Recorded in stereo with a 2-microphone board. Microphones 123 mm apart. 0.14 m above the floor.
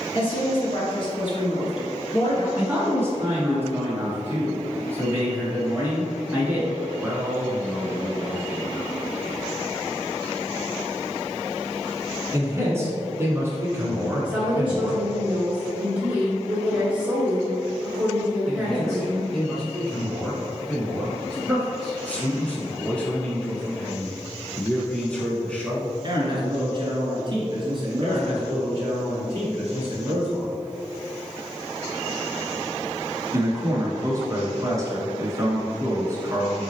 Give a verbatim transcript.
as soon as the breakfast was removed. Lord, I thought it was time was going off too. So bidding her good morning, I did. Well, no, no, and hence, they must become more. Some of the children in the mills, indeed, when they are solely according to their parents' routine, they must become more and more perfect. Students and boys running into the Europeans heard the struggle. Aaron has a little general antique business, and Aaron has a little general antique business in Roselawn. In the corner close by the plaster, they found the clothes Carl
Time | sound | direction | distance
0.1 | a woman speaking | 45° left (ahead or behind) | 1.6 m
2.6 | a man speaking | 20° right (ahead or behind) | 1.4 m
7.0 | a man speaking | 15° right (ahead or behind) | 1.2 m
12.3 | a man speaking | 20° right (ahead or behind) | 1.4 m
14.2 | a woman speaking | 10° right (ahead or behind) | 2.0 m
18.5 | a man speaking | 5° left (ahead or behind) | 1.6 m
22.0 | a man speaking | 10° left (ahead or behind) | 1.0 m
26.0 | a man speaking | 40° right (ahead or behind) | 1.7 m
28.0 | a man speaking | 35° right (ahead or behind) | 1.3 m
33.3 | a man speaking | 25° right (ahead or behind) | 1.1 m